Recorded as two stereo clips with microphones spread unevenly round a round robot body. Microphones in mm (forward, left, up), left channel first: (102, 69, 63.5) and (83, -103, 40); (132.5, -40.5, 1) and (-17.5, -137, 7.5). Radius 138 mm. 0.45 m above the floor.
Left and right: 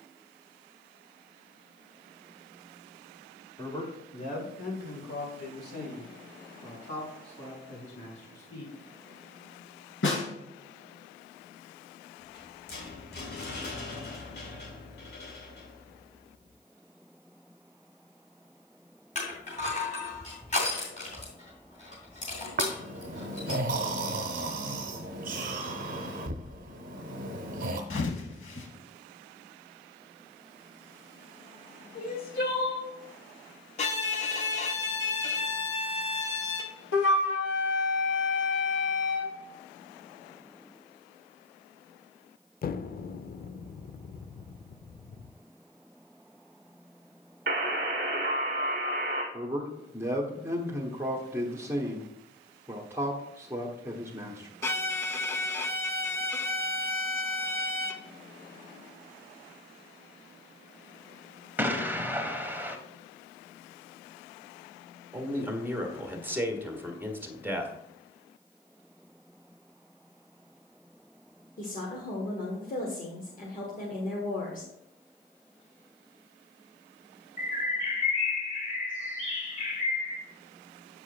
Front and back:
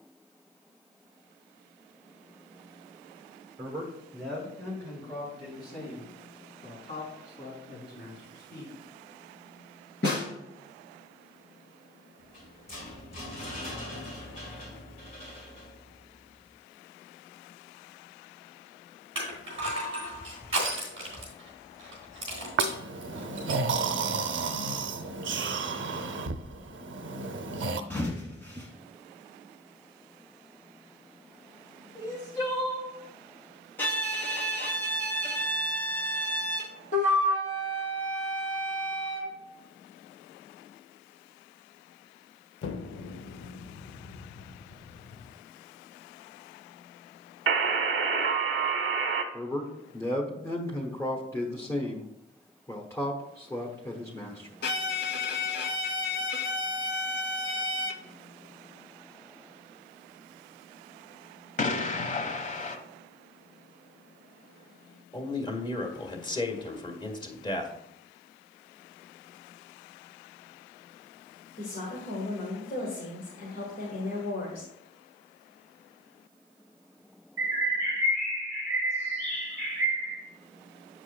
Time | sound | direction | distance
3.6 | a man speaking | 145° left | 1.5 m
10.0 | a snare drum | 90° left | 2.5 m
12.2 | a rattle | 85° left | 2.5 m
19.1 | crushing | 145° left | 2.5 m
22.6 | snoring | 140° right | 0.6 m
27.9 | a thud | 115° left | 0.7 m
31.9 | crying | 105° left | 1.6 m
33.8 | a violin | 105° left | 1.2 m
36.9 | a flute | 95° left | 1.8 m
42.6 | an explosion | 40° left | 0.5 m
47.5 | a buzzer | 155° right | 0.6 m
49.3 | a man speaking | 30° right | 1.2 m
54.6 | a violin | 10° left | 0.7 m
61.6 | an explosion | 15° right | 1.0 m
65.1 | a man speaking | 25° right | 1.7 m
71.6 | a woman speaking | 50° left | 1.5 m
77.4 | a bird | 135° left | 3 m